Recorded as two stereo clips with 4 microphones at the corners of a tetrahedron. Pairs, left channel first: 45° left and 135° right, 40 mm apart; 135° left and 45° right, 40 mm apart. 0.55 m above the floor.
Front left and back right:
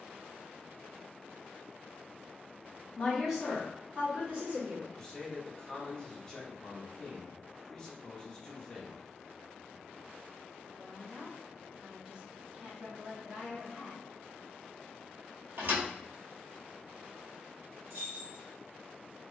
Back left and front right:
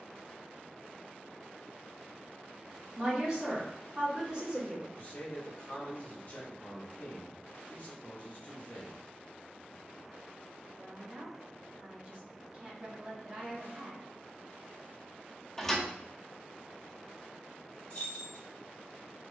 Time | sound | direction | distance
3.0 | a woman speaking | 25° right | 0.8 m
5.0 | a man speaking | 115° left | 1.0 m
10.7 | a woman speaking | 90° right | 1.3 m
15.6 | a thud | 145° right | 1.1 m
17.9 | keys jangling | 170° right | 1.5 m